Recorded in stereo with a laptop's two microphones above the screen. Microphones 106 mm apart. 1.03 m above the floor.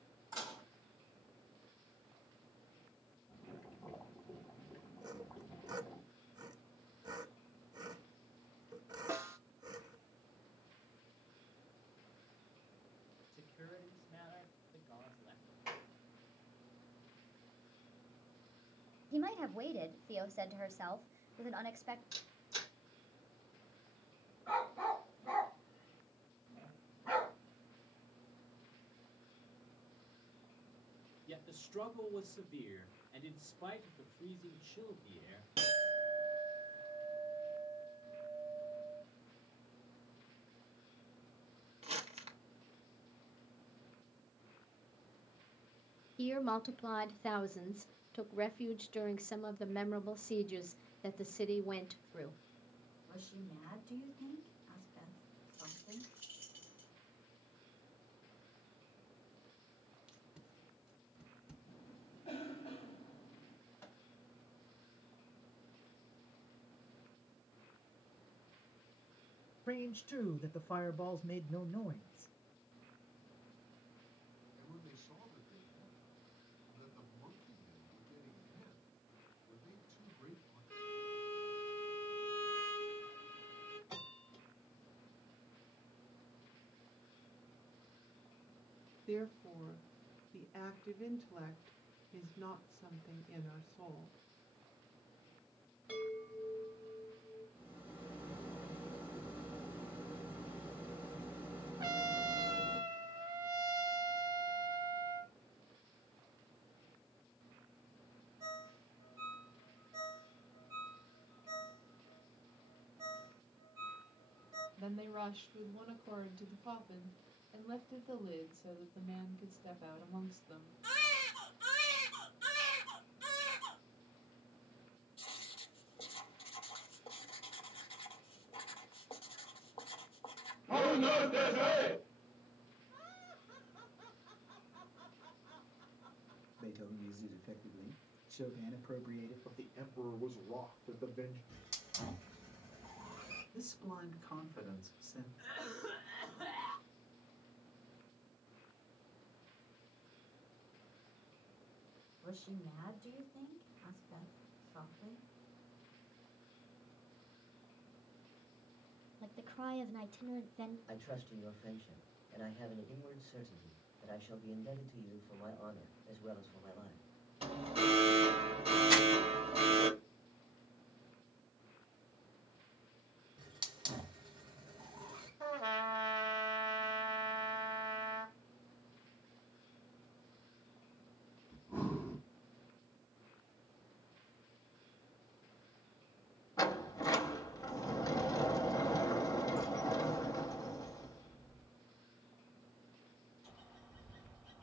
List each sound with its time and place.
0.3 s dishes clattering: 35° right (ahead or behind), 2 m
3.3 s boiling: centre (ahead or behind), 2 m
5.0 s sawing: 45° right (ahead or behind), 0.7 m
9.1 s a snare drum: 25° right (ahead or behind), 0.5 m
13.3 s a man speaking: centre (ahead or behind), 1.4 m
15.7 s a clap: 5° right (ahead or behind), 4 m
19.1 s a woman speaking: 30° right (ahead or behind), 0.7 m
22.1 s a camera shutter: 35° right (ahead or behind), 2 m
24.5 s a dog barking: 10° right (ahead or behind), 3.5 m
31.3 s a man speaking: 30° right (ahead or behind), 2 m
35.6 s a clink: 70° right (ahead or behind), 0.6 m
41.8 s crumpling: 75° right (ahead or behind), 0.9 m
46.2 s a woman speaking: 10° left (ahead or behind), 0.5 m
53.1 s a woman speaking: 10° right (ahead or behind), 3 m
55.5 s keys jangling: 20° right (ahead or behind), 1.7 m
60.1 s tape being pulled: 10° right (ahead or behind), 0.7 m
61.7 s a cough: 75° left (ahead or behind), 1.0 m
63.8 s a microwave: 25° left (ahead or behind), 0.7 m
69.7 s a man speaking: 20° left (ahead or behind), 0.6 m
74.5 s a man speaking: 25° right (ahead or behind), 2.5 m
80.7 s a violin: 15° left (ahead or behind), 0.7 m
83.9 s a bell: 35° right (ahead or behind), 2 m
89.1 s a woman speaking: 5° right (ahead or behind), 1.1 m
95.9 s a chime: 15° right (ahead or behind), 2.5 m
97.5 s a rattle: 15° right (ahead or behind), 1.3 m
101.8 s a trumpet: 40° right (ahead or behind), 0.8 m
108.4 s a ringtone: 30° right (ahead or behind), 2.0 m
114.8 s a woman speaking: 50° right (ahead or behind), 1.3 m
120.8 s a baby crying: 35° right (ahead or behind), 3 m
125.2 s writing: 60° left (ahead or behind), 0.6 m
130.7 s a shout: 10° right (ahead or behind), 0.7 m
132.9 s laughter: 15° right (ahead or behind), 4 m
136.6 s a man speaking: 30° right (ahead or behind), 1.0 m
139.4 s a man speaking: 10° left (ahead or behind), 1.5 m
141.5 s a hiss: 25° right (ahead or behind), 3 m
143.5 s a man speaking: 5° right (ahead or behind), 2 m
145.4 s a cough: 5° right (ahead or behind), 1.4 m
152.2 s a woman speaking: 25° right (ahead or behind), 3.5 m
159.2 s a woman speaking: 65° right (ahead or behind), 0.6 m
160.9 s a man speaking: 30° right (ahead or behind), 3.5 m
167.4 s an alarm: 65° right (ahead or behind), 0.9 m
168.9 s crumpling: 50° right (ahead or behind), 1.6 m
173.4 s a hiss: 50° right (ahead or behind), 0.8 m
175.4 s a trumpet: 35° right (ahead or behind), 1.1 m
181.5 s breathing: 15° right (ahead or behind), 4 m
186.6 s a sliding door: 35° left (ahead or behind), 0.5 m
193.4 s a bird: 5° right (ahead or behind), 3.5 m